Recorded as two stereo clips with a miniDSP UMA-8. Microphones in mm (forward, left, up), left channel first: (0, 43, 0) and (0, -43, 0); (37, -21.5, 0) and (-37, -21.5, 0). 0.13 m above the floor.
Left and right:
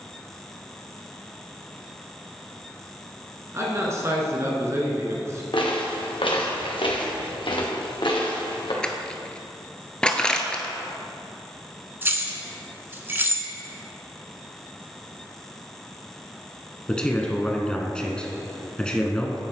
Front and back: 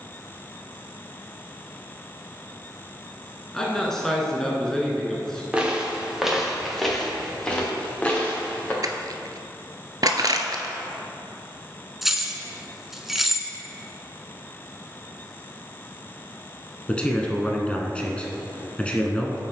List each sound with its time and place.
3.5 s a man speaking: 80° right, 1.4 m
5.5 s footsteps: 105° left, 1.8 m; by 8.7 s 65° left, 2.5 m
8.8 s crushing: 170° left, 0.7 m
12.0 s keys jangling: 100° right, 0.8 m
16.9 s a man speaking: 35° left, 1.0 m